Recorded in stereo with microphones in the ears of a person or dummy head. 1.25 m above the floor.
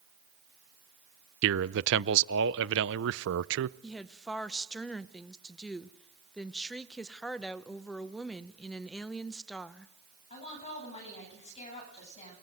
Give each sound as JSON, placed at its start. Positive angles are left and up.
{"t": 1.4, "sound": "a man speaking", "side_deg": -65, "distance_m": 0.6}
{"t": 3.8, "sound": "a woman speaking", "side_deg": 10, "distance_m": 1.0}
{"t": 10.3, "sound": "a woman speaking", "side_deg": 35, "distance_m": 9.0}